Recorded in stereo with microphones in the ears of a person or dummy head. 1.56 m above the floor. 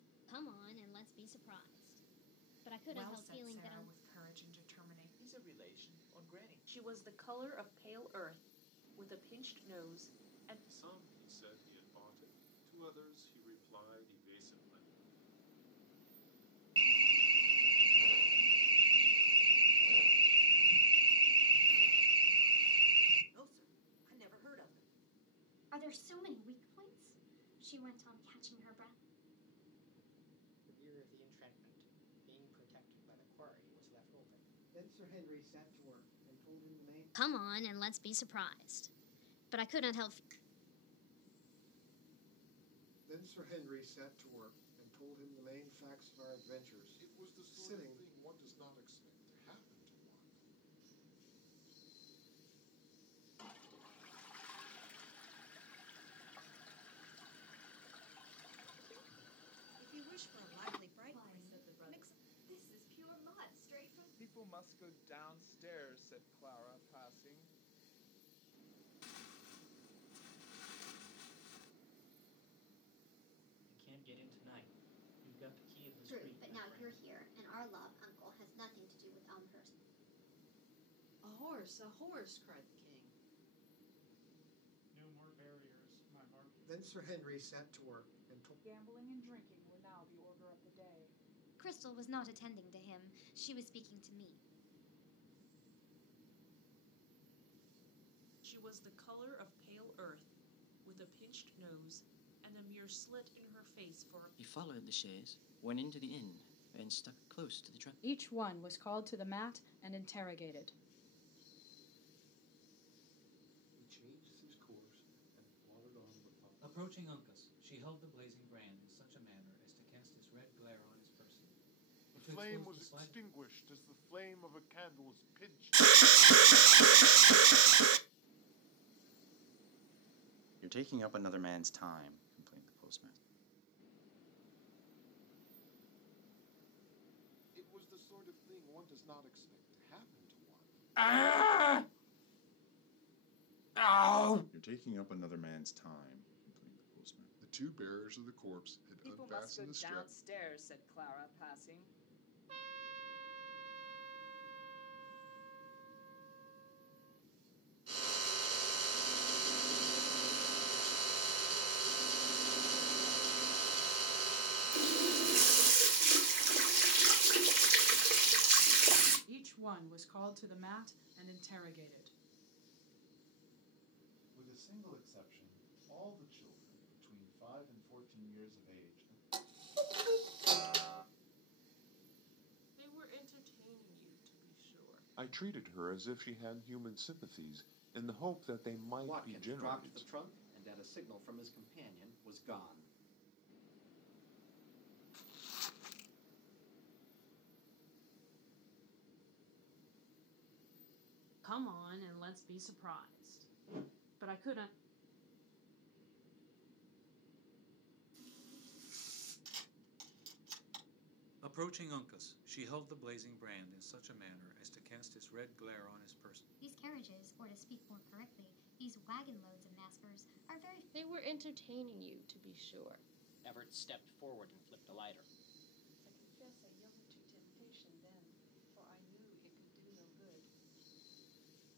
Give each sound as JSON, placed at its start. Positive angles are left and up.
{"t": 0.3, "sound": "a woman speaking", "side_deg": 30, "distance_m": 0.5}
{"t": 2.9, "sound": "a woman speaking", "side_deg": -80, "distance_m": 2.5}
{"t": 5.2, "sound": "a man speaking", "side_deg": -10, "distance_m": 1.6}
{"t": 6.7, "sound": "a woman speaking", "side_deg": -10, "distance_m": 1.3}
{"t": 10.7, "sound": "a man speaking", "side_deg": -85, "distance_m": 3.0}
{"t": 16.8, "sound": "an alarm", "side_deg": -25, "distance_m": 0.7}
{"t": 23.3, "sound": "a man speaking", "side_deg": -70, "distance_m": 2.5}
{"t": 25.7, "sound": "a woman speaking", "side_deg": -60, "distance_m": 3.0}
{"t": 30.7, "sound": "a man speaking", "side_deg": -80, "distance_m": 1.9}
{"t": 34.7, "sound": "a man speaking", "side_deg": -45, "distance_m": 2.5}
{"t": 37.1, "sound": "a woman speaking", "side_deg": 55, "distance_m": 0.5}
{"t": 40.3, "sound": "a finger snap", "side_deg": -70, "distance_m": 3.5}
{"t": 43.1, "sound": "a man speaking", "side_deg": -60, "distance_m": 4.5}
{"t": 47.0, "sound": "a man speaking", "side_deg": -60, "distance_m": 2.5}
{"t": 53.4, "sound": "a toilet flushing", "side_deg": 15, "distance_m": 0.5}
{"t": 59.8, "sound": "a woman speaking", "side_deg": -50, "distance_m": 1.0}
{"t": 61.1, "sound": "a woman speaking", "side_deg": -80, "distance_m": 1.7}
{"t": 64.2, "sound": "a woman speaking", "side_deg": 10, "distance_m": 0.8}
{"t": 69.0, "sound": "tearing paper", "side_deg": 60, "distance_m": 1.2}
{"t": 73.7, "sound": "a man speaking", "side_deg": -70, "distance_m": 6.0}
{"t": 76.1, "sound": "a woman speaking", "side_deg": -80, "distance_m": 3.0}
{"t": 81.2, "sound": "a woman speaking", "side_deg": -65, "distance_m": 3.5}
{"t": 84.9, "sound": "a man speaking", "side_deg": -45, "distance_m": 4.5}
{"t": 86.7, "sound": "a man speaking", "side_deg": -75, "distance_m": 2.5}
{"t": 88.6, "sound": "a woman speaking", "side_deg": -15, "distance_m": 1.4}
{"t": 91.6, "sound": "a woman speaking", "side_deg": 65, "distance_m": 1.1}
{"t": 98.4, "sound": "a woman speaking", "side_deg": -90, "distance_m": 1.5}
{"t": 104.4, "sound": "a man speaking", "side_deg": 60, "distance_m": 0.8}
{"t": 108.0, "sound": "a woman speaking", "side_deg": 10, "distance_m": 0.8}
{"t": 113.8, "sound": "a man speaking", "side_deg": -40, "distance_m": 2.5}
{"t": 116.6, "sound": "a man speaking", "side_deg": -45, "distance_m": 4.5}
{"t": 122.1, "sound": "a man speaking", "side_deg": 15, "distance_m": 0.8}
{"t": 125.7, "sound": "an alarm", "side_deg": -75, "distance_m": 0.9}
{"t": 130.6, "sound": "a man speaking", "side_deg": -75, "distance_m": 0.6}
{"t": 137.6, "sound": "a man speaking", "side_deg": -5, "distance_m": 1.2}
{"t": 141.0, "sound": "a shout", "side_deg": 30, "distance_m": 0.6}
{"t": 144.5, "sound": "a man speaking", "side_deg": 55, "distance_m": 0.7}
{"t": 147.4, "sound": "a man speaking", "side_deg": -70, "distance_m": 1.0}
{"t": 149.0, "sound": "a woman speaking", "side_deg": 50, "distance_m": 0.9}
{"t": 152.5, "sound": "a trumpet", "side_deg": -40, "distance_m": 0.6}
{"t": 157.9, "sound": "a drill", "side_deg": -35, "distance_m": 4.5}
{"t": 164.7, "sound": "a running tap", "side_deg": -50, "distance_m": 2.5}
{"t": 169.3, "sound": "a woman speaking", "side_deg": -65, "distance_m": 1.4}
{"t": 174.3, "sound": "a man speaking", "side_deg": -40, "distance_m": 4.0}
{"t": 179.3, "sound": "a chime", "side_deg": -35, "distance_m": 1.0}
{"t": 182.8, "sound": "a woman speaking", "side_deg": -75, "distance_m": 1.6}
{"t": 185.2, "sound": "a man speaking", "side_deg": -20, "distance_m": 0.8}
{"t": 189.1, "sound": "a man speaking", "side_deg": -40, "distance_m": 2.0}
{"t": 195.1, "sound": "a zipper", "side_deg": 70, "distance_m": 0.6}
{"t": 201.4, "sound": "a woman speaking", "side_deg": -65, "distance_m": 0.8}
{"t": 203.7, "sound": "a whoosh", "side_deg": -50, "distance_m": 5.0}
{"t": 208.1, "sound": "a running tap", "side_deg": -70, "distance_m": 3.0}
{"t": 209.4, "sound": "a camera shutter", "side_deg": -40, "distance_m": 5.0}
{"t": 211.4, "sound": "a man speaking", "side_deg": -60, "distance_m": 0.8}
{"t": 216.6, "sound": "a woman speaking", "side_deg": 75, "distance_m": 1.7}
{"t": 220.9, "sound": "a woman speaking", "side_deg": -40, "distance_m": 0.7}
{"t": 223.4, "sound": "a man speaking", "side_deg": 30, "distance_m": 1.0}
{"t": 226.1, "sound": "a woman speaking", "side_deg": -30, "distance_m": 2.5}